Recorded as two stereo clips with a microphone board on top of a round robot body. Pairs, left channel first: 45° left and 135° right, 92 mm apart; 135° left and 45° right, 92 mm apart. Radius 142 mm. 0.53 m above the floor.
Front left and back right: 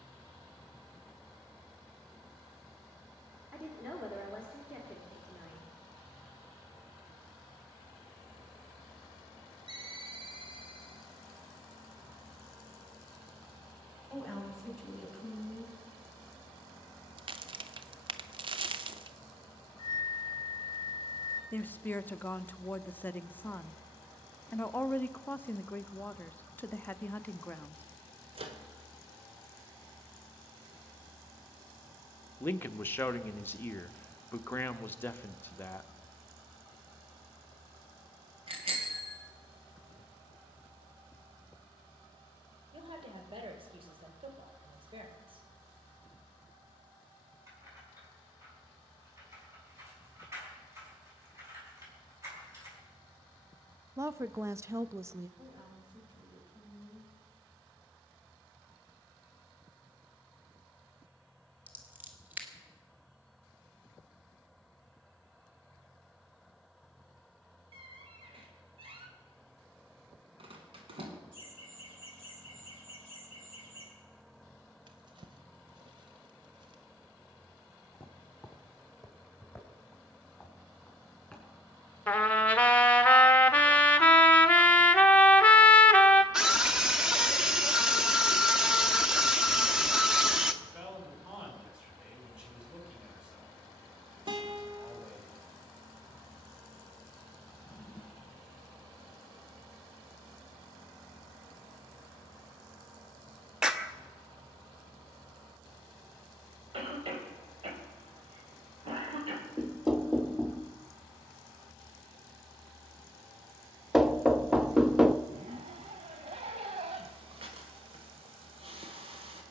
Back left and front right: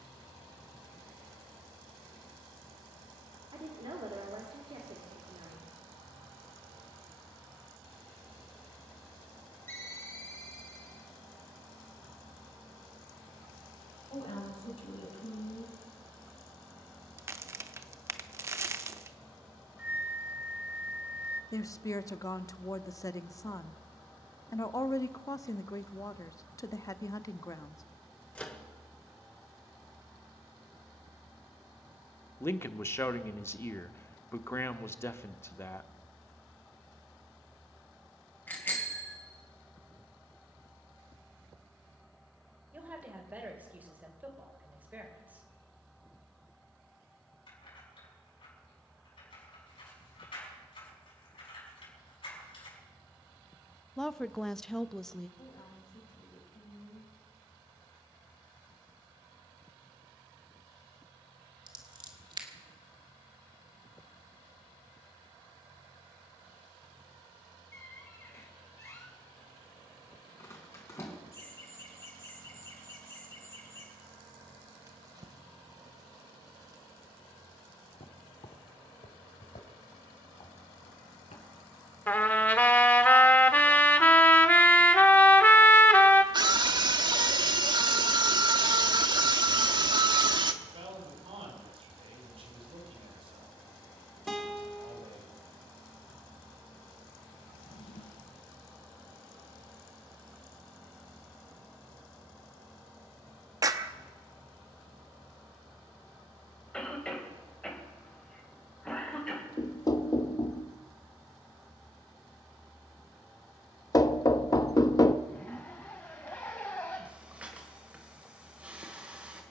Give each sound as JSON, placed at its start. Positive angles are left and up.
{"t": 3.5, "sound": "a woman speaking", "azimuth_deg": -65, "distance_m": 2.5}
{"t": 9.7, "sound": "a ringtone", "azimuth_deg": -160, "distance_m": 1.8}
{"t": 14.1, "sound": "a woman speaking", "azimuth_deg": 140, "distance_m": 5.0}
{"t": 17.2, "sound": "a crack", "azimuth_deg": -105, "distance_m": 0.6}
{"t": 19.8, "sound": "a flute", "azimuth_deg": 25, "distance_m": 1.0}
{"t": 21.5, "sound": "a woman speaking", "azimuth_deg": 105, "distance_m": 0.8}
{"t": 28.4, "sound": "a microwave", "azimuth_deg": -150, "distance_m": 1.6}
{"t": 32.4, "sound": "a man speaking", "azimuth_deg": 95, "distance_m": 0.9}
{"t": 38.5, "sound": "a bicycle bell", "azimuth_deg": -155, "distance_m": 2.5}
{"t": 42.7, "sound": "a woman speaking", "azimuth_deg": -115, "distance_m": 2.5}
{"t": 47.5, "sound": "keys jangling", "azimuth_deg": 160, "distance_m": 5.0}
{"t": 54.0, "sound": "a woman speaking", "azimuth_deg": -145, "distance_m": 0.6}
{"t": 55.4, "sound": "a woman speaking", "azimuth_deg": 180, "distance_m": 4.0}
{"t": 61.7, "sound": "scissors", "azimuth_deg": -65, "distance_m": 2.0}
{"t": 67.7, "sound": "a squeak", "azimuth_deg": -160, "distance_m": 2.5}
{"t": 71.3, "sound": "laughter", "azimuth_deg": -165, "distance_m": 7.0}
{"t": 74.9, "sound": "a drawer", "azimuth_deg": -95, "distance_m": 0.8}
{"t": 77.9, "sound": "footsteps", "azimuth_deg": 135, "distance_m": 1.2}
{"t": 82.1, "sound": "a trumpet", "azimuth_deg": 95, "distance_m": 1.2}
{"t": 86.3, "sound": "a scream", "azimuth_deg": -55, "distance_m": 1.3}
{"t": 90.6, "sound": "a man speaking", "azimuth_deg": -55, "distance_m": 3.5}
{"t": 94.3, "sound": "a guitar", "azimuth_deg": -135, "distance_m": 1.9}
{"t": 97.5, "sound": "a drawer", "azimuth_deg": 120, "distance_m": 3.0}
{"t": 103.6, "sound": "a clap", "azimuth_deg": -60, "distance_m": 1.0}
{"t": 106.7, "sound": "a cough", "azimuth_deg": -145, "distance_m": 3.5}
{"t": 109.6, "sound": "knocking", "azimuth_deg": 140, "distance_m": 0.8}
{"t": 115.2, "sound": "a zipper", "azimuth_deg": -150, "distance_m": 0.6}
{"t": 117.0, "sound": "breathing", "azimuth_deg": -120, "distance_m": 1.9}